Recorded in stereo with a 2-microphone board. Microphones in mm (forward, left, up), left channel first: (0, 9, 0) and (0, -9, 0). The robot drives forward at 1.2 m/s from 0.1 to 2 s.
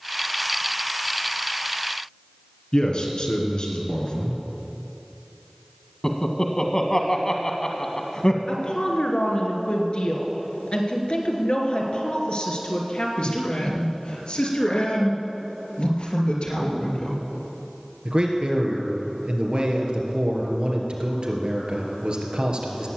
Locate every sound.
2.7 s a man speaking: 55° left (ahead or behind), 3 m
6.0 s laughter: 35° left (ahead or behind), 1.5 m
8.5 s a woman speaking: 60° left (ahead or behind), 3.5 m
13.2 s a man speaking: 70° left (ahead or behind), 4 m
18.1 s a man speaking: 55° right (ahead or behind), 3 m